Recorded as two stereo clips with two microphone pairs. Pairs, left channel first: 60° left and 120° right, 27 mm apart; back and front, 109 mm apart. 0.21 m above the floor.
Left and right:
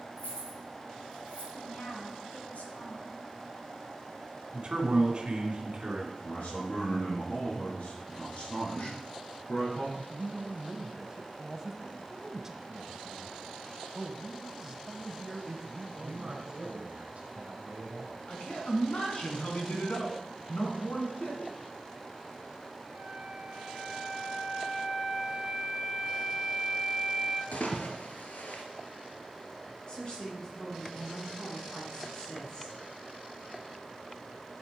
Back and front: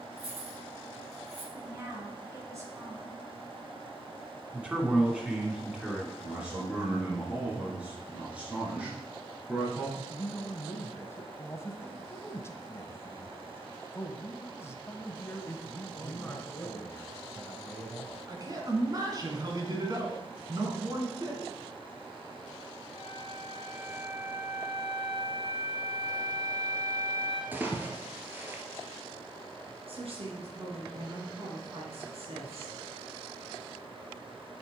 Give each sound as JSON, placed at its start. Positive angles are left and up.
{"t": 0.2, "sound": "keys jangling", "azimuth_deg": 30, "distance_m": 3.0}
{"t": 1.5, "sound": "a woman speaking", "azimuth_deg": 55, "distance_m": 3.0}
{"t": 4.5, "sound": "a man speaking", "azimuth_deg": -80, "distance_m": 2.0}
{"t": 6.2, "sound": "a man speaking", "azimuth_deg": 75, "distance_m": 3.5}
{"t": 9.9, "sound": "a man speaking", "azimuth_deg": -170, "distance_m": 1.1}
{"t": 16.0, "sound": "a man speaking", "azimuth_deg": -105, "distance_m": 1.8}
{"t": 18.3, "sound": "a man speaking", "azimuth_deg": 40, "distance_m": 2.5}
{"t": 22.9, "sound": "a flute", "azimuth_deg": 175, "distance_m": 1.6}
{"t": 27.5, "sound": "a splash", "azimuth_deg": 70, "distance_m": 1.5}
{"t": 29.9, "sound": "a woman speaking", "azimuth_deg": 0, "distance_m": 2.5}